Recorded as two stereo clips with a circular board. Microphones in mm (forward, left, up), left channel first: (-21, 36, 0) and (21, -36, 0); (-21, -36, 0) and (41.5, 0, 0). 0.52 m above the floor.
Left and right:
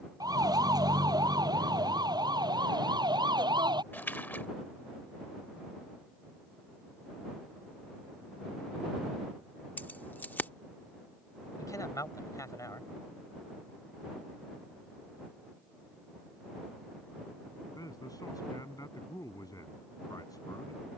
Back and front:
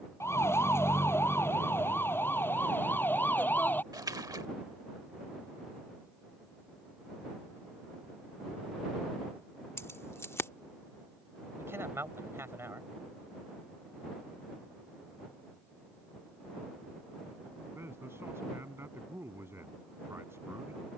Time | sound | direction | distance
0.2 | a siren | 100° right | ?
3.9 | a splash | 55° left | ?
9.8 | keys jangling | straight behind | ?
11.6 | a man speaking | 80° left | ?
17.8 | a man speaking | 80° left | ?